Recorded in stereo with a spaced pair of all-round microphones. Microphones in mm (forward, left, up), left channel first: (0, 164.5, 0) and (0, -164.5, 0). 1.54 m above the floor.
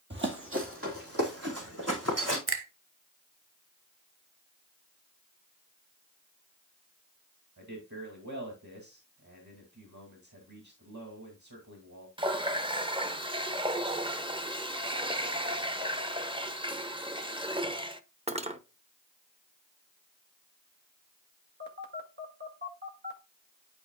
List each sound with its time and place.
0.1 s running footsteps: 35° right (ahead or behind), 2 m; by 2.4 s 55° right (ahead or behind), 4.5 m
2.5 s a finger snap: 45° right (ahead or behind), 1.1 m
7.6 s a man speaking: 65° right (ahead or behind), 2 m
12.2 s a running tap: 15° right (ahead or behind), 0.6 m
18.3 s cutlery clinking: 20° right (ahead or behind), 0.8 m
21.6 s a phone buzzing: 35° right (ahead or behind), 2.0 m